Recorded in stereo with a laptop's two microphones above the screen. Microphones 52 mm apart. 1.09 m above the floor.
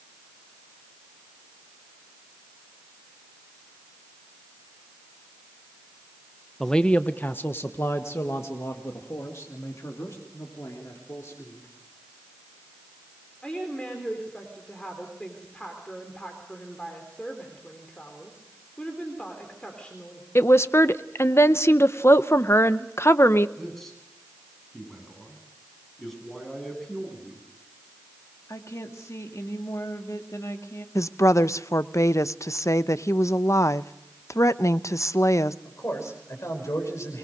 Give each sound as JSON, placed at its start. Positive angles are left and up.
{"t": 6.6, "sound": "a man speaking", "side_deg": 5, "distance_m": 0.8}
{"t": 13.4, "sound": "a woman speaking", "side_deg": 20, "distance_m": 3.5}
{"t": 20.4, "sound": "a woman speaking", "side_deg": 55, "distance_m": 0.7}
{"t": 23.6, "sound": "a man speaking", "side_deg": 5, "distance_m": 9.0}
{"t": 28.5, "sound": "a woman speaking", "side_deg": 80, "distance_m": 2.0}
{"t": 30.9, "sound": "a woman speaking", "side_deg": 75, "distance_m": 0.6}
{"t": 35.6, "sound": "a man speaking", "side_deg": 75, "distance_m": 5.5}